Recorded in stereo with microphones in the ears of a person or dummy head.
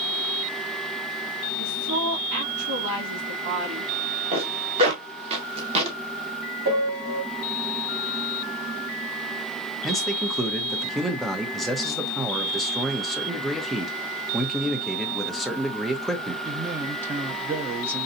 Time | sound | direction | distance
1.6 | a woman speaking | 65° right (ahead or behind) | 1.7 m
4.3 | a zipper | 30° right (ahead or behind) | 1.7 m
6.7 | a piano | 20° right (ahead or behind) | 3 m
9.8 | a man speaking | centre (ahead or behind) | 0.8 m
16.4 | a man speaking | 10° right (ahead or behind) | 0.7 m